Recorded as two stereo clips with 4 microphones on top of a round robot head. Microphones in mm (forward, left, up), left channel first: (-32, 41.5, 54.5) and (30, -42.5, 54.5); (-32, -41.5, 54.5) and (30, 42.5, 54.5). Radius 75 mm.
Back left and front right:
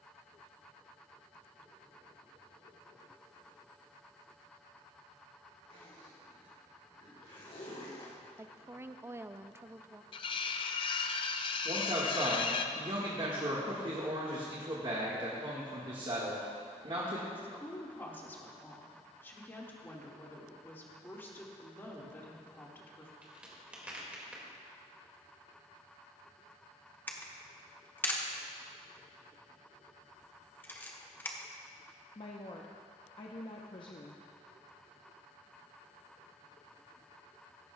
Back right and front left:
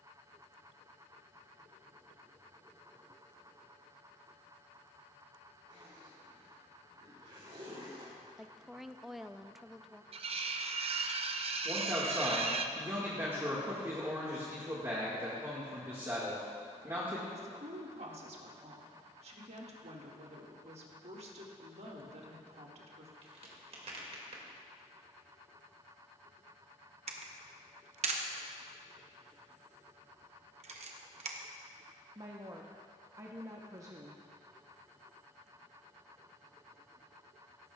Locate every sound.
5.7 s a zipper: 95° left, 4 m
8.4 s a woman speaking: 30° right, 0.5 m
10.1 s cutlery clinking: 85° left, 0.6 m
11.7 s a man speaking: 10° right, 1.7 m
17.3 s a woman speaking: 60° left, 2.0 m
23.2 s a crack: 25° left, 2.5 m
27.1 s a camera shutter: 55° left, 1.2 m
32.1 s a woman speaking: 105° left, 0.9 m